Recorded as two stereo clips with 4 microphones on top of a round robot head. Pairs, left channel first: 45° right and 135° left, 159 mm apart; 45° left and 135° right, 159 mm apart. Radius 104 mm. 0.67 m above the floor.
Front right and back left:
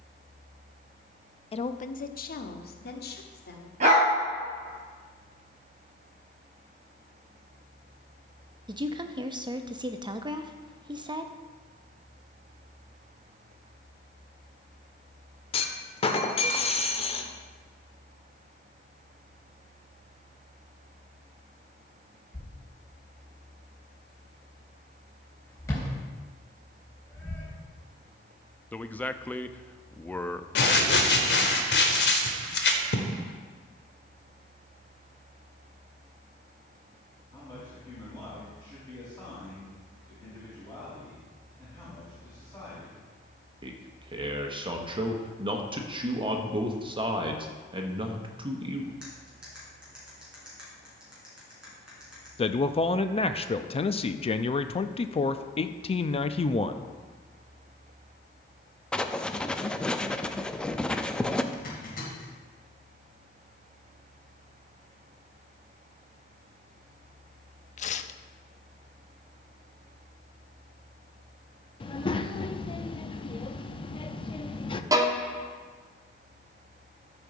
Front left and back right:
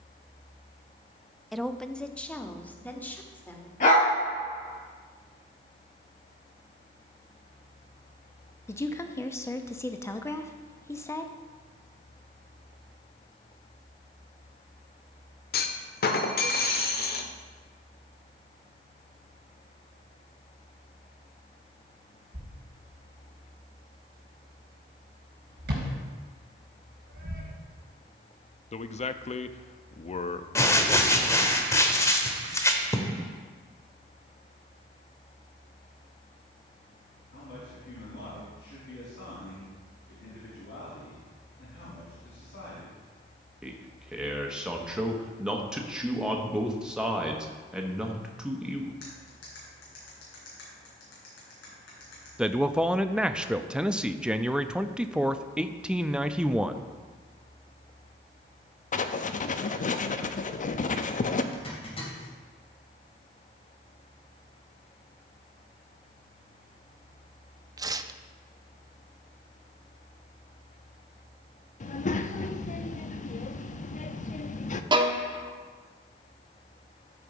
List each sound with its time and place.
1.5 s a woman speaking: 50° right, 0.6 m; by 3.7 s 35° right, 1.9 m
3.8 s a dog barking: 90° left, 4 m
8.7 s a woman speaking: 105° left, 0.8 m
15.5 s a clunk: 15° left, 0.8 m
22.3 s a thud: 115° right, 4 m
28.7 s a man speaking: 35° left, 0.7 m
30.6 s crumpling: 30° right, 1.0 m
37.3 s a man speaking: 35° left, 4.5 m
43.6 s a man speaking: 140° left, 1.1 m
49.0 s cutlery clinking: 55° left, 5 m
52.4 s a man speaking: 55° right, 0.5 m
58.9 s writing: 40° left, 0.7 m
61.5 s a zipper: 10° right, 3 m
67.8 s tearing paper: 75° right, 0.5 m
71.8 s a child speaking: 10° left, 0.8 m
74.9 s a violin: 170° right, 1.2 m